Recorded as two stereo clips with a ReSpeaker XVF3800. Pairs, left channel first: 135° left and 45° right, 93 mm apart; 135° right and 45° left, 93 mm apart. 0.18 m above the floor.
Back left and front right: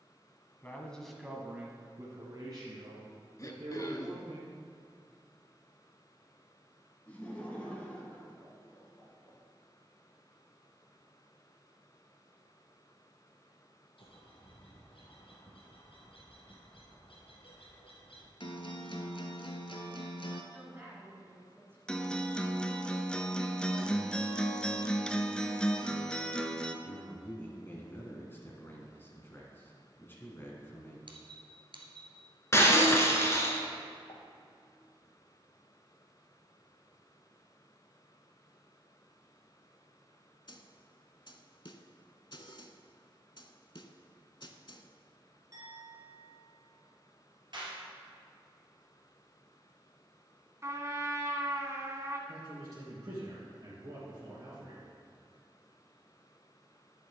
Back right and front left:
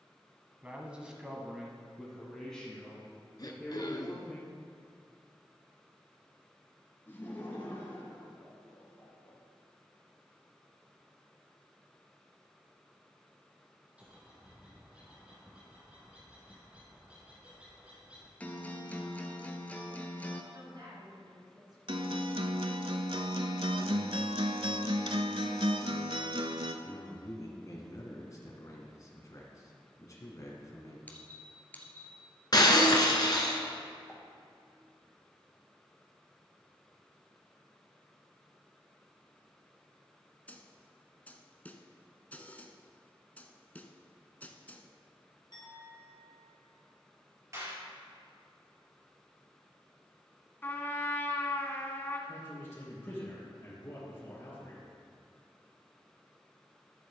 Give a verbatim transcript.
And I was discovering with Horatio that there was something Hunter was taken prisoner and brought before Alfred.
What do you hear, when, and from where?
0.6 s a man speaking: 95° left, 1.2 m; by 4.4 s 60° right, 3 m
3.4 s throat clearing: 175° right, 0.8 m
7.1 s laughter: 170° right, 1.3 m
14.0 s a bird: 120° left, 2 m
18.4 s a guitar: 150° left, 1.0 m
20.5 s a woman speaking: 15° left, 2.5 m
21.9 s a guitar: 55° left, 0.7 m
26.9 s a man speaking: 170° right, 1.5 m
31.1 s a squeak: 65° right, 1.3 m
32.5 s breaking glass: 170° right, 1.4 m
34.1 s a pop: 130° left, 2 m
40.5 s a snare drum: 155° left, 0.6 m
45.5 s a clink: 95° right, 3 m
47.5 s a clap: 10° right, 3.5 m
50.6 s a trumpet: 80° right, 1.0 m
52.3 s a man speaking: 85° right, 2.5 m